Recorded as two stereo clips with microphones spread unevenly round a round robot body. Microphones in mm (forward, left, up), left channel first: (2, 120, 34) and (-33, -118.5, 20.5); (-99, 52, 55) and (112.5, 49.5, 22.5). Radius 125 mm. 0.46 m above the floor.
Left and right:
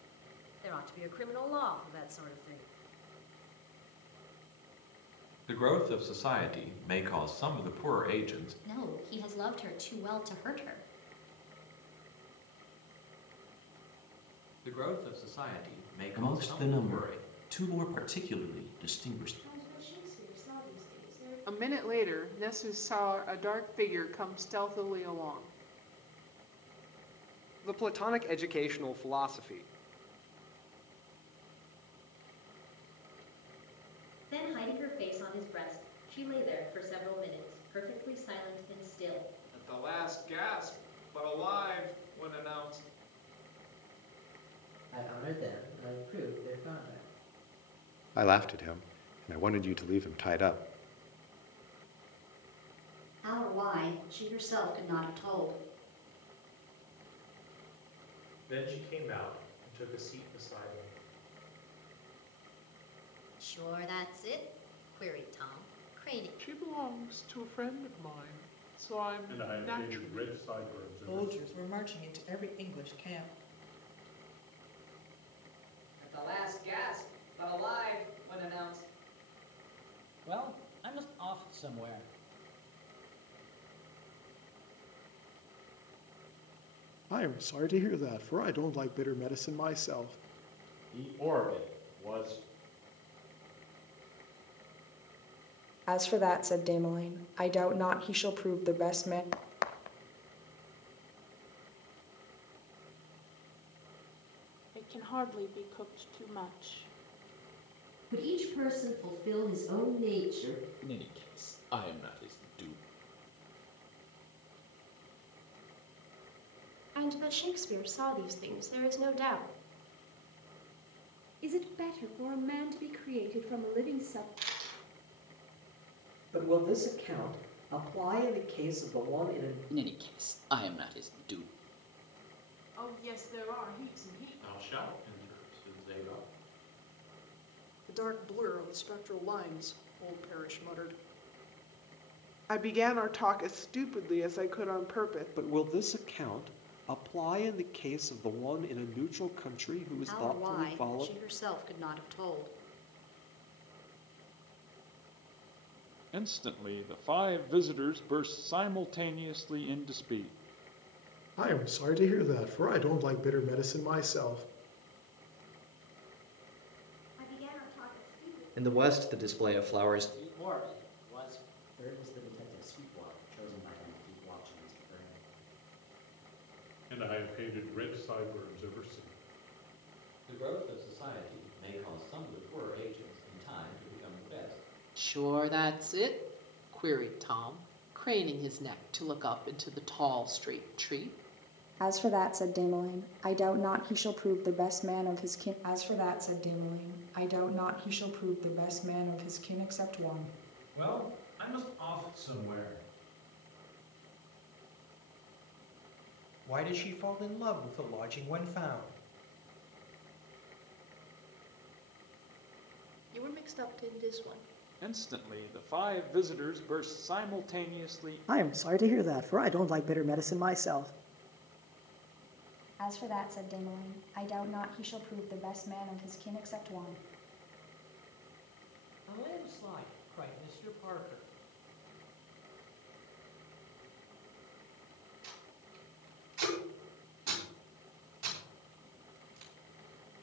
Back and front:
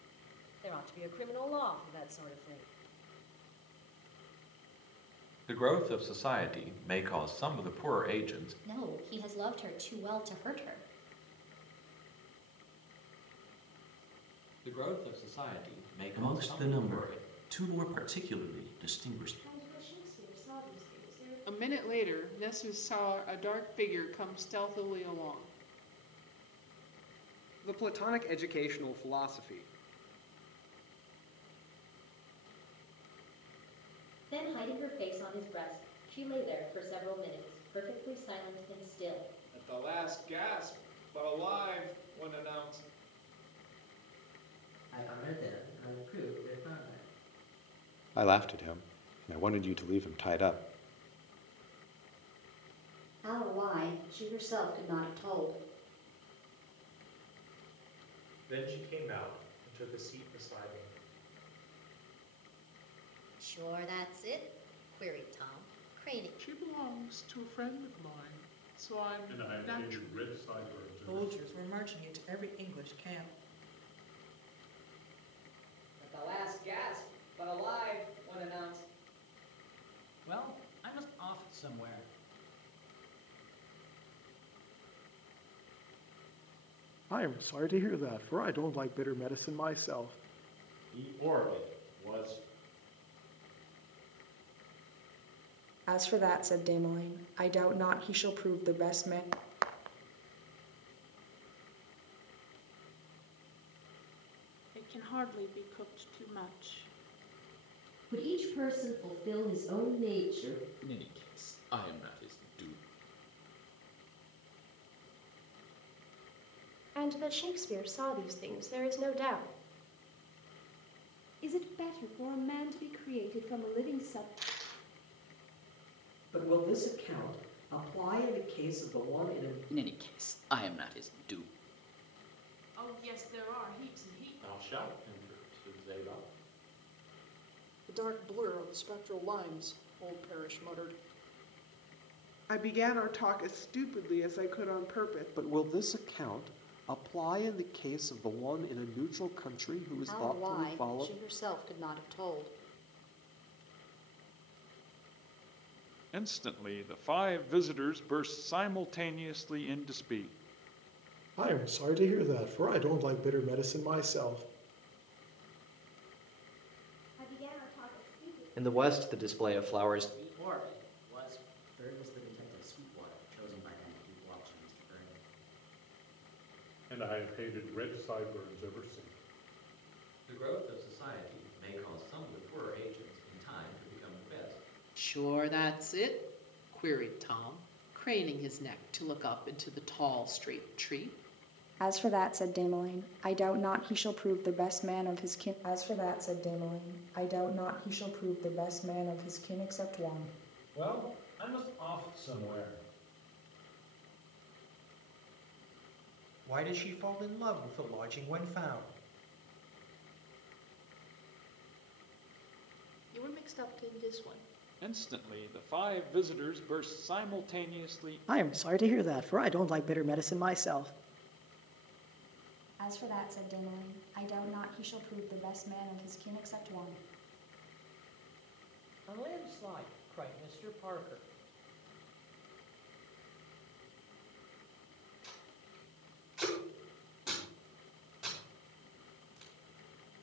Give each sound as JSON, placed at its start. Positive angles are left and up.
{"t": 0.6, "sound": "a woman speaking", "azimuth_deg": 115, "distance_m": 2.0}
{"t": 5.5, "sound": "a man speaking", "azimuth_deg": 90, "distance_m": 3.0}
{"t": 8.7, "sound": "a woman speaking", "azimuth_deg": 55, "distance_m": 3.5}
{"t": 14.7, "sound": "a man speaking", "azimuth_deg": 115, "distance_m": 3.5}
{"t": 16.2, "sound": "a man speaking", "azimuth_deg": 25, "distance_m": 3.0}
{"t": 19.4, "sound": "a woman speaking", "azimuth_deg": -50, "distance_m": 9.0}
{"t": 21.5, "sound": "a woman speaking", "azimuth_deg": -155, "distance_m": 1.4}
{"t": 27.6, "sound": "a man speaking", "azimuth_deg": 175, "distance_m": 1.2}
{"t": 34.3, "sound": "a woman speaking", "azimuth_deg": 110, "distance_m": 7.0}
{"t": 39.5, "sound": "a woman speaking", "azimuth_deg": 50, "distance_m": 6.0}
{"t": 44.9, "sound": "a man speaking", "azimuth_deg": -160, "distance_m": 5.0}
{"t": 48.1, "sound": "a man speaking", "azimuth_deg": 120, "distance_m": 0.8}
{"t": 53.2, "sound": "a woman speaking", "azimuth_deg": -75, "distance_m": 8.5}
{"t": 58.5, "sound": "a man speaking", "azimuth_deg": 35, "distance_m": 9.5}
{"t": 63.4, "sound": "a woman speaking", "azimuth_deg": 45, "distance_m": 2.5}
{"t": 66.4, "sound": "a woman speaking", "azimuth_deg": 165, "distance_m": 1.6}
{"t": 69.3, "sound": "a man speaking", "azimuth_deg": 160, "distance_m": 6.5}
{"t": 71.1, "sound": "a woman speaking", "azimuth_deg": 20, "distance_m": 3.5}
{"t": 76.0, "sound": "a woman speaking", "azimuth_deg": -65, "distance_m": 9.5}
{"t": 80.3, "sound": "a man speaking", "azimuth_deg": -165, "distance_m": 2.5}
{"t": 87.1, "sound": "a man speaking", "azimuth_deg": 85, "distance_m": 0.7}
{"t": 90.9, "sound": "a man speaking", "azimuth_deg": -15, "distance_m": 3.0}
{"t": 95.9, "sound": "a woman speaking", "azimuth_deg": -10, "distance_m": 1.4}
{"t": 99.3, "sound": "a crack", "azimuth_deg": 25, "distance_m": 0.8}
{"t": 104.8, "sound": "a woman speaking", "azimuth_deg": 155, "distance_m": 1.5}
{"t": 108.1, "sound": "a woman speaking", "azimuth_deg": -70, "distance_m": 4.0}
{"t": 110.8, "sound": "a man speaking", "azimuth_deg": 150, "distance_m": 1.2}
{"t": 117.0, "sound": "a woman speaking", "azimuth_deg": -85, "distance_m": 2.0}
{"t": 121.4, "sound": "a woman speaking", "azimuth_deg": -125, "distance_m": 1.3}
{"t": 124.4, "sound": "a camera shutter", "azimuth_deg": -80, "distance_m": 4.0}
{"t": 126.3, "sound": "a man speaking", "azimuth_deg": -145, "distance_m": 8.5}
{"t": 129.7, "sound": "a man speaking", "azimuth_deg": -80, "distance_m": 1.3}
{"t": 132.8, "sound": "a woman speaking", "azimuth_deg": 0, "distance_m": 5.5}
{"t": 134.4, "sound": "a man speaking", "azimuth_deg": 65, "distance_m": 6.5}
{"t": 137.9, "sound": "a woman speaking", "azimuth_deg": 55, "distance_m": 1.8}
{"t": 142.5, "sound": "a woman speaking", "azimuth_deg": 180, "distance_m": 1.2}
{"t": 145.4, "sound": "a man speaking", "azimuth_deg": 110, "distance_m": 1.0}
{"t": 150.1, "sound": "a woman speaking", "azimuth_deg": 105, "distance_m": 1.5}
{"t": 156.1, "sound": "a man speaking", "azimuth_deg": -70, "distance_m": 0.7}
{"t": 161.4, "sound": "a man speaking", "azimuth_deg": 45, "distance_m": 1.8}
{"t": 167.2, "sound": "a woman speaking", "azimuth_deg": 110, "distance_m": 6.0}
{"t": 168.6, "sound": "a man speaking", "azimuth_deg": -75, "distance_m": 1.7}
{"t": 170.2, "sound": "a man speaking", "azimuth_deg": 10, "distance_m": 5.0}
{"t": 171.7, "sound": "a man speaking", "azimuth_deg": 20, "distance_m": 7.5}
{"t": 176.9, "sound": "a man speaking", "azimuth_deg": 95, "distance_m": 3.0}
{"t": 180.3, "sound": "a man speaking", "azimuth_deg": -30, "distance_m": 8.0}
{"t": 185.0, "sound": "a woman speaking", "azimuth_deg": -150, "distance_m": 1.5}
{"t": 191.8, "sound": "a woman speaking", "azimuth_deg": -60, "distance_m": 1.1}
{"t": 195.6, "sound": "a woman speaking", "azimuth_deg": -100, "distance_m": 2.5}
{"t": 200.8, "sound": "a man speaking", "azimuth_deg": -110, "distance_m": 8.5}
{"t": 206.5, "sound": "a man speaking", "azimuth_deg": 30, "distance_m": 2.5}
{"t": 213.1, "sound": "a woman speaking", "azimuth_deg": -140, "distance_m": 1.7}
{"t": 214.8, "sound": "a man speaking", "azimuth_deg": -35, "distance_m": 1.2}
{"t": 218.3, "sound": "a man speaking", "azimuth_deg": -55, "distance_m": 0.7}
{"t": 222.8, "sound": "a woman speaking", "azimuth_deg": -5, "distance_m": 3.0}
{"t": 229.1, "sound": "a man speaking", "azimuth_deg": 80, "distance_m": 2.5}
{"t": 235.2, "sound": "tape being pulled", "azimuth_deg": -85, "distance_m": 10.0}